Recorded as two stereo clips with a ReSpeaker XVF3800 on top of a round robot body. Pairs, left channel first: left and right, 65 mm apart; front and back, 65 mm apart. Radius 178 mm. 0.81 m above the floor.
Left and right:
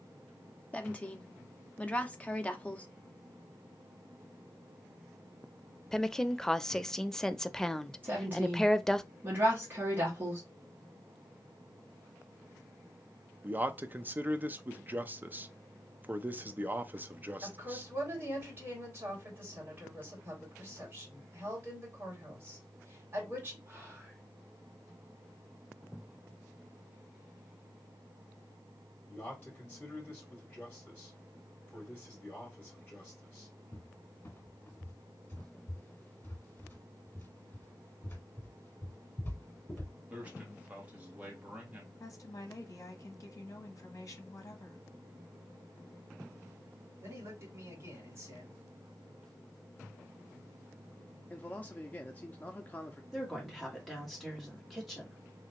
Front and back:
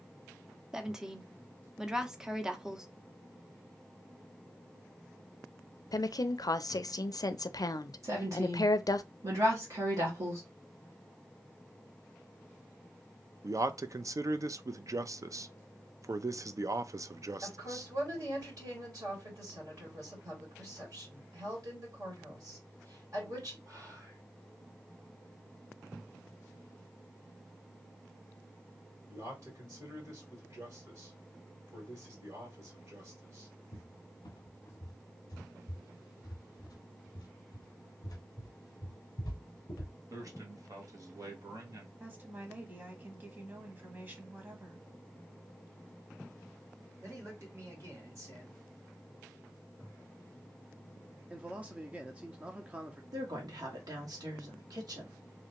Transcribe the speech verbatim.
seventeen. Madras curried apples. Pemmican cost sixteen cents a pound. seventeen. And a pair of duff. Madras curried apples. We ought to consider this with justice, for this is the office of justice. Of course, one of the entertainments offered the senator was a public reception held in the courthouse, at which we ought to consider this with justice, for this is the office of justice. Thurston felt his laboring and as to my lady, I can give you no information whatever. Then he looked at me again and said, in philosophy again, it seems not uncommon for... They're going to have it downstairs in the kitchen.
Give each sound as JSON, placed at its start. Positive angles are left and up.
{"t": 0.7, "sound": "a woman speaking", "azimuth_deg": 115, "distance_m": 0.8}
{"t": 5.9, "sound": "a woman speaking", "azimuth_deg": 5, "distance_m": 0.6}
{"t": 8.0, "sound": "a woman speaking", "azimuth_deg": -150, "distance_m": 1.7}
{"t": 13.4, "sound": "a man speaking", "azimuth_deg": -150, "distance_m": 0.6}
{"t": 17.4, "sound": "a woman speaking", "azimuth_deg": -150, "distance_m": 3.0}
{"t": 23.6, "sound": "whispering", "azimuth_deg": -145, "distance_m": 2.5}
{"t": 29.1, "sound": "a man speaking", "azimuth_deg": 155, "distance_m": 1.9}
{"t": 33.7, "sound": "a cupboard door", "azimuth_deg": 35, "distance_m": 0.9}
{"t": 40.1, "sound": "a man speaking", "azimuth_deg": -160, "distance_m": 1.7}
{"t": 42.0, "sound": "a woman speaking", "azimuth_deg": 120, "distance_m": 1.0}
{"t": 47.0, "sound": "a man speaking", "azimuth_deg": -135, "distance_m": 2.5}
{"t": 51.3, "sound": "a man speaking", "azimuth_deg": 130, "distance_m": 0.8}
{"t": 53.1, "sound": "a woman speaking", "azimuth_deg": 175, "distance_m": 1.7}